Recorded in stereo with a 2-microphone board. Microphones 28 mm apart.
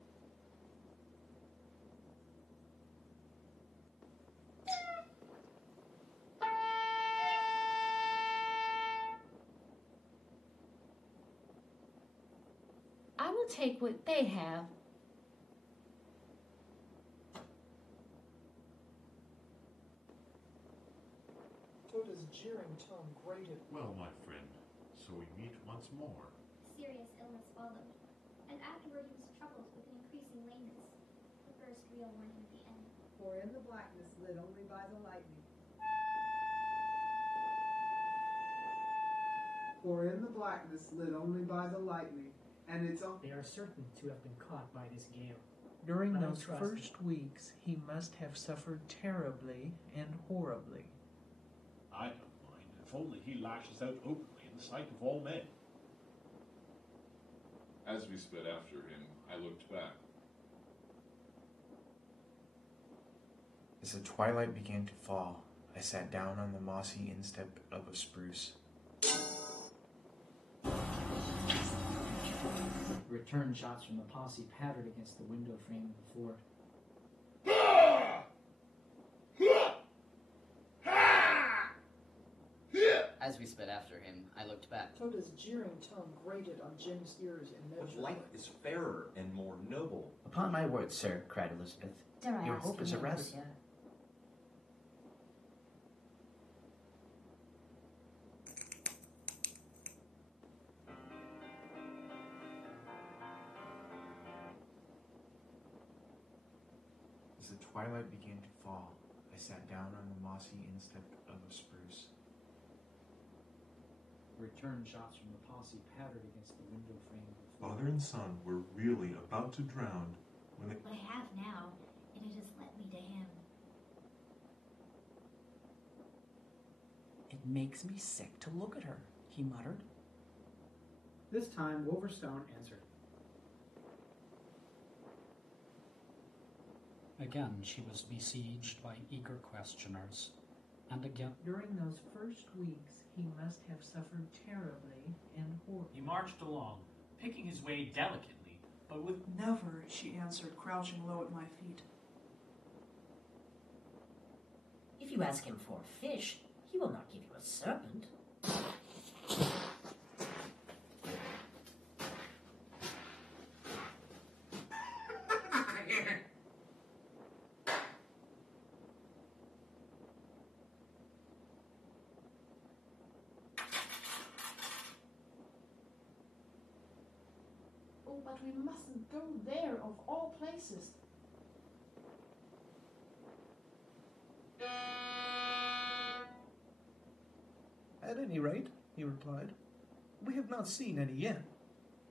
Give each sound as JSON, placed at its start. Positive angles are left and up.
{"t": 4.7, "sound": "a cat meowing", "side_deg": -60, "distance_m": 1.2}
{"t": 6.4, "sound": "a trumpet", "side_deg": 0, "distance_m": 1.7}
{"t": 13.2, "sound": "a woman speaking", "side_deg": -10, "distance_m": 1.1}
{"t": 17.3, "sound": "a microwave", "side_deg": 50, "distance_m": 1.5}
{"t": 21.9, "sound": "a woman speaking", "side_deg": 75, "distance_m": 5.5}
{"t": 23.7, "sound": "a man speaking", "side_deg": 35, "distance_m": 3.0}
{"t": 26.6, "sound": "a woman speaking", "side_deg": 60, "distance_m": 2.5}
{"t": 33.2, "sound": "a woman speaking", "side_deg": 75, "distance_m": 3.5}
{"t": 35.8, "sound": "a flute", "side_deg": 35, "distance_m": 1.3}
{"t": 39.8, "sound": "a woman speaking", "side_deg": 70, "distance_m": 3.0}
{"t": 43.2, "sound": "a man speaking", "side_deg": 65, "distance_m": 4.0}
{"t": 45.8, "sound": "a woman speaking", "side_deg": 0, "distance_m": 1.0}
{"t": 51.9, "sound": "a man speaking", "side_deg": -35, "distance_m": 1.2}
{"t": 57.9, "sound": "a man speaking", "side_deg": 65, "distance_m": 4.5}
{"t": 63.8, "sound": "a man speaking", "side_deg": -15, "distance_m": 1.2}
{"t": 69.0, "sound": "a chime", "side_deg": 50, "distance_m": 0.6}
{"t": 70.6, "sound": "a bird", "side_deg": 80, "distance_m": 5.0}
{"t": 73.1, "sound": "a man speaking", "side_deg": 60, "distance_m": 2.5}
{"t": 77.5, "sound": "a scream", "side_deg": 60, "distance_m": 5.0}
{"t": 83.2, "sound": "a man speaking", "side_deg": -15, "distance_m": 1.3}
{"t": 85.0, "sound": "a woman speaking", "side_deg": 60, "distance_m": 4.0}
{"t": 87.8, "sound": "a man speaking", "side_deg": 75, "distance_m": 4.0}
{"t": 90.2, "sound": "a man speaking", "side_deg": 15, "distance_m": 1.5}
{"t": 92.2, "sound": "a woman speaking", "side_deg": -40, "distance_m": 1.9}
{"t": 98.5, "sound": "a crack", "side_deg": 60, "distance_m": 0.8}
{"t": 100.9, "sound": "a piano", "side_deg": 55, "distance_m": 4.5}
{"t": 107.4, "sound": "a man speaking", "side_deg": 60, "distance_m": 3.5}
{"t": 114.4, "sound": "a man speaking", "side_deg": 65, "distance_m": 5.0}
{"t": 117.6, "sound": "a man speaking", "side_deg": -20, "distance_m": 2.0}
{"t": 120.8, "sound": "a woman speaking", "side_deg": 55, "distance_m": 3.0}
{"t": 127.3, "sound": "a woman speaking", "side_deg": -10, "distance_m": 0.9}
{"t": 131.3, "sound": "a man speaking", "side_deg": 65, "distance_m": 4.0}
{"t": 137.2, "sound": "a man speaking", "side_deg": 45, "distance_m": 1.2}
{"t": 141.4, "sound": "a woman speaking", "side_deg": 70, "distance_m": 4.0}
{"t": 145.9, "sound": "a man speaking", "side_deg": -55, "distance_m": 2.0}
{"t": 149.3, "sound": "a woman speaking", "side_deg": -10, "distance_m": 2.5}
{"t": 155.0, "sound": "a man speaking", "side_deg": 30, "distance_m": 1.6}
{"t": 158.4, "sound": "footsteps", "side_deg": -70, "distance_m": 0.7}
{"t": 164.7, "sound": "laughter", "side_deg": 50, "distance_m": 3.5}
{"t": 167.7, "sound": "a clap", "side_deg": 50, "distance_m": 3.0}
{"t": 173.6, "sound": "cutlery clinking", "side_deg": 75, "distance_m": 3.0}
{"t": 178.1, "sound": "a woman speaking", "side_deg": 45, "distance_m": 2.0}
{"t": 184.6, "sound": "a violin", "side_deg": 60, "distance_m": 4.5}
{"t": 188.0, "sound": "a man speaking", "side_deg": -15, "distance_m": 1.1}